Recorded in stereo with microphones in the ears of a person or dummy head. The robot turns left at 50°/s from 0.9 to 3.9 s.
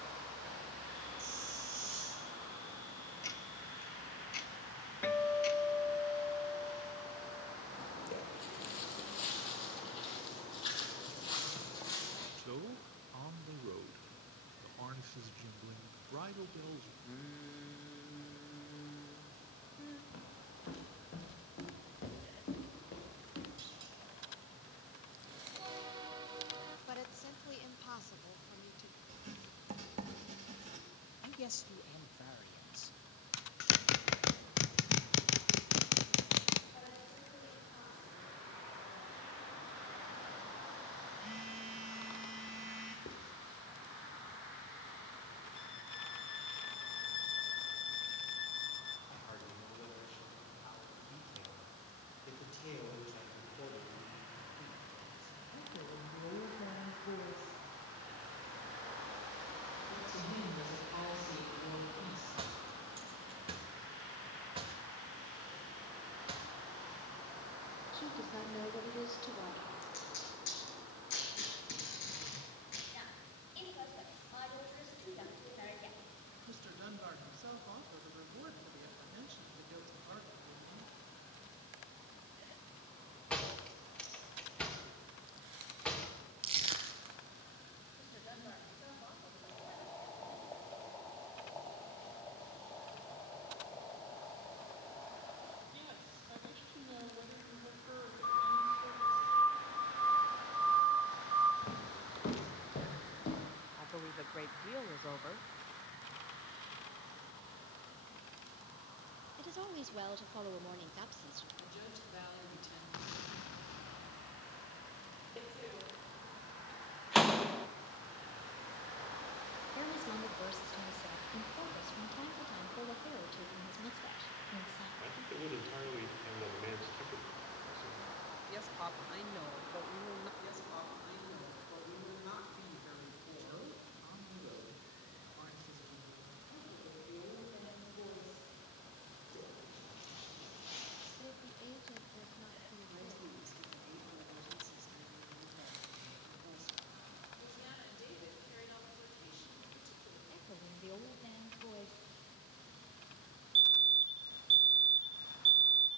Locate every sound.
1.2 s a hiss: 110° right, 5.5 m; by 2.2 s 160° right, 5.5 m
3.1 s ticking: 170° left, 1.1 m; by 6.0 s 135° left, 1.1 m
5.0 s a guitar: 10° left (ahead or behind), 0.6 m
7.8 s footsteps: 55° left (ahead or behind), 3 m; by 12.3 s 20° left (ahead or behind), 5 m
12.4 s a man speaking: 75° right (ahead or behind), 0.7 m
17.0 s singing: 10° left (ahead or behind), 1.6 m
20.1 s footsteps: 65° left (ahead or behind), 5 m; by 23.5 s 60° left (ahead or behind), 6.5 m
23.6 s a clunk: 20° right (ahead or behind), 3 m
25.2 s a bell: 20° right (ahead or behind), 0.9 m
26.9 s a woman speaking: 80° left, 0.7 m
29.1 s writing: 35° right (ahead or behind), 2.5 m
31.2 s a man speaking: 75° left (ahead or behind), 0.9 m
33.3 s a zipper: 70° left (ahead or behind), 0.7 m
36.7 s a woman speaking: 40° left (ahead or behind), 8 m
41.2 s a phone buzzing: centre (ahead or behind), 6 m
43.0 s writing: 45° left (ahead or behind), 2.5 m
45.6 s a violin: 50° left (ahead or behind), 0.6 m
49.1 s a man speaking: 30° left (ahead or behind), 4.5 m
55.5 s a woman speaking: 50° left (ahead or behind), 2.5 m
59.9 s a woman speaking: 85° left, 5 m
62.4 s a door slam: 25° right (ahead or behind), 1.9 m
67.9 s a woman speaking: 20° left (ahead or behind), 5 m
69.8 s tape being pulled: 60° left (ahead or behind), 5 m
72.9 s a woman speaking: 40° left (ahead or behind), 8.5 m
76.5 s a woman speaking: 60° right (ahead or behind), 2.5 m
83.3 s a door slam: 5° left (ahead or behind), 3.5 m
86.4 s crushing: 30° right (ahead or behind), 1.5 m
88.0 s a woman speaking: 20° left (ahead or behind), 6.5 m
89.4 s boiling: 15° left (ahead or behind), 6 m
95.7 s a woman speaking: 30° right (ahead or behind), 4 m
98.2 s a siren: 25° left (ahead or behind), 4.5 m; by 101.5 s 20° right (ahead or behind), 3 m
101.6 s footsteps: 50° left (ahead or behind), 5 m; by 103.5 s 45° left (ahead or behind), 4 m
103.8 s a woman speaking: 10° left (ahead or behind), 0.7 m
109.4 s a woman speaking: 30° right (ahead or behind), 0.6 m
111.6 s a woman speaking: 85° left, 4.5 m
112.9 s an explosion: 80° left, 1.2 m
115.4 s a door slam: centre (ahead or behind), 1.1 m
119.8 s a woman speaking: 30° left (ahead or behind), 2.5 m
125.0 s a man speaking: 10° right (ahead or behind), 3 m
128.5 s a woman speaking: 5° right (ahead or behind), 0.6 m
130.4 s a woman speaking: 55° left (ahead or behind), 3.5 m
133.4 s a man speaking: 70° right (ahead or behind), 2.5 m
136.5 s a woman speaking: 65° left (ahead or behind), 4 m
139.3 s footsteps: 35° left (ahead or behind), 6.5 m
141.2 s a woman speaking: 20° left (ahead or behind), 1.9 m
142.9 s a woman speaking: 50° right (ahead or behind), 3 m
147.4 s a woman speaking: 60° left (ahead or behind), 4.5 m
150.3 s a woman speaking: 35° left (ahead or behind), 2 m
153.6 s a fire alarm: 55° right (ahead or behind), 2 m